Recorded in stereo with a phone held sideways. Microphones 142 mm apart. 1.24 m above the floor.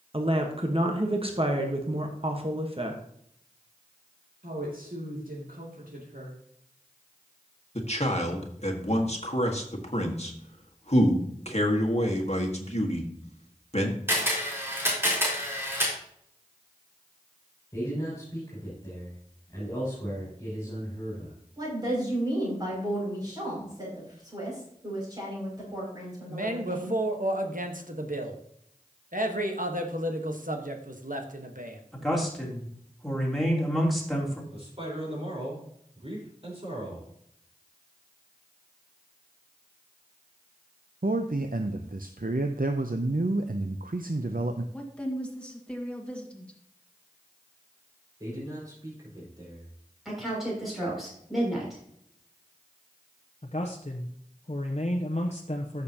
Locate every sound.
0.1 s a woman speaking: 40° right (ahead or behind), 1.3 m
4.4 s a woman speaking: 85° right, 2.5 m
7.8 s a man speaking: 50° left (ahead or behind), 1.6 m
14.1 s a camera shutter: 15° right (ahead or behind), 4 m
17.7 s a man speaking: 20° left (ahead or behind), 5.5 m
21.6 s a woman speaking: 30° right (ahead or behind), 6.5 m
26.3 s a man speaking: 70° right (ahead or behind), 1.3 m
31.9 s a man speaking: centre (ahead or behind), 3 m
34.5 s a man speaking: 45° right (ahead or behind), 4.5 m
41.0 s a man speaking: 85° right, 0.6 m
44.7 s a woman speaking: 10° left (ahead or behind), 1.8 m
48.2 s a man speaking: 25° right (ahead or behind), 4.5 m
50.0 s a woman speaking: centre (ahead or behind), 6.5 m
53.4 s a man speaking: 50° left (ahead or behind), 0.8 m